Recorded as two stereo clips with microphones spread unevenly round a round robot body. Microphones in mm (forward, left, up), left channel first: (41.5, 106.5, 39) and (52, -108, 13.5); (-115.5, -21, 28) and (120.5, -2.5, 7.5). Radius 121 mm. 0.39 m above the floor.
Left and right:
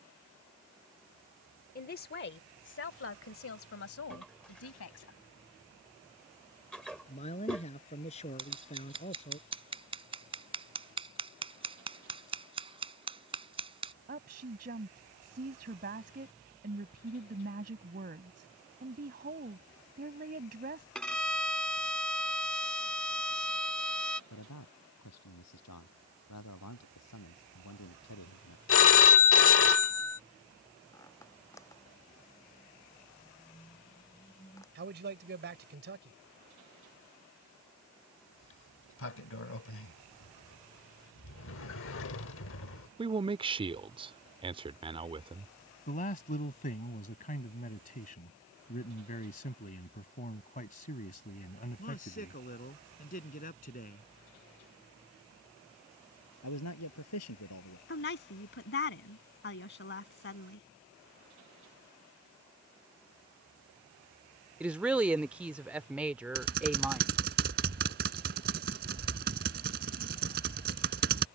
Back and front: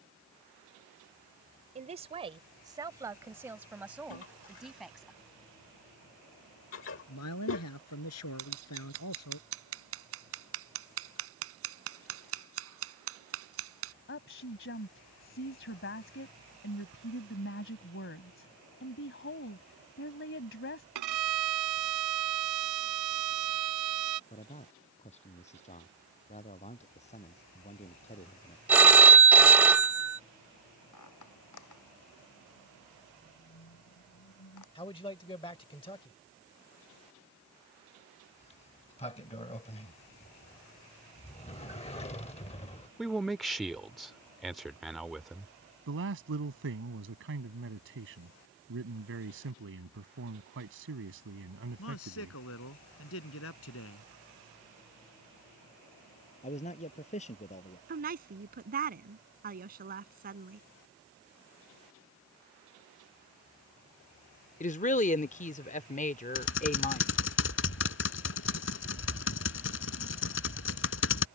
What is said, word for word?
In this way, self-love conceals from us all the defects. A mile and a half from the shore, we found also Up she jumped, seized her basket, and repeated the magic words. And behold, there lay a dress. What about? Questioned Missus John, rather alarmed at the summons and wondering if Teddy had been up. How would you like to go back to Kentucky? Pocket door opening. We will make shields, answered Van Alwytham. The last little thing was a kind of meditation, written very simply and performed quite seriously and unaffectedly. I was sick a little and didn't get up today. I was not yet proficient with all the work. How nicely you put that in, Alyosha laughed suddenly. It is really in the keys of F major or A minor.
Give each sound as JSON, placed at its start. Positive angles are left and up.
{"t": 1.8, "sound": "a man speaking", "azimuth_deg": 50}
{"t": 4.1, "sound": "a toilet flushing", "azimuth_deg": -175}
{"t": 7.1, "sound": "a man speaking", "azimuth_deg": 160}
{"t": 8.4, "sound": "scissors", "azimuth_deg": -20}
{"t": 14.1, "sound": "a woman speaking", "azimuth_deg": -140}
{"t": 20.9, "sound": "a violin", "azimuth_deg": 5}
{"t": 24.3, "sound": "a man speaking", "azimuth_deg": 120}
{"t": 28.7, "sound": "a phone ringing", "azimuth_deg": 85}
{"t": 30.9, "sound": "a squeak", "azimuth_deg": 170}
{"t": 34.8, "sound": "a man speaking", "azimuth_deg": -110}
{"t": 38.4, "sound": "a sliding door", "azimuth_deg": 120}
{"t": 43.0, "sound": "a man speaking", "azimuth_deg": -75}
{"t": 45.9, "sound": "a man speaking", "azimuth_deg": 40}
{"t": 51.8, "sound": "a man speaking", "azimuth_deg": 150}
{"t": 56.4, "sound": "a man speaking", "azimuth_deg": 120}
{"t": 57.9, "sound": "a woman speaking", "azimuth_deg": 60}
{"t": 64.6, "sound": "a woman speaking", "azimuth_deg": -150}
{"t": 66.3, "sound": "typing on a keyboard", "azimuth_deg": -140}